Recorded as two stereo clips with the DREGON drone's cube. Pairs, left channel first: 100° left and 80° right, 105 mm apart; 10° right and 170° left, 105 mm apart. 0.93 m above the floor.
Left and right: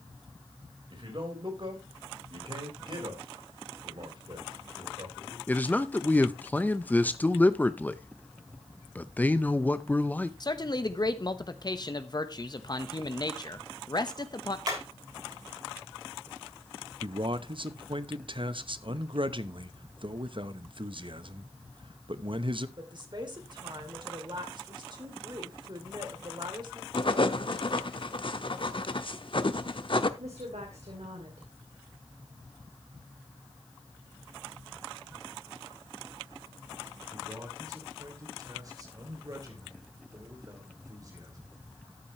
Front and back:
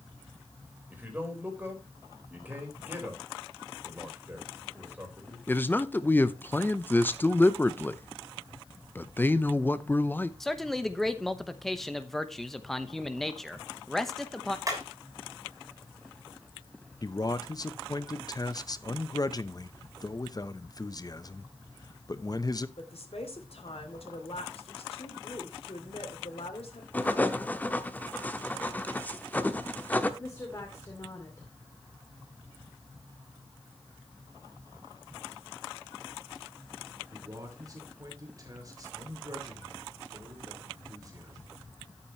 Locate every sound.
0.9 s a man speaking: 115° right, 4.5 m
5.5 s a man speaking: 45° left, 0.7 m
10.4 s a man speaking: 75° left, 0.9 m
14.7 s hammering: 130° right, 7 m
17.0 s a man speaking: 60° right, 0.8 m
22.8 s a woman speaking: 35° right, 2.5 m
26.9 s writing: 65° left, 0.9 m
30.2 s a woman speaking: 70° right, 2.5 m
37.1 s a man speaking: 135° right, 2.5 m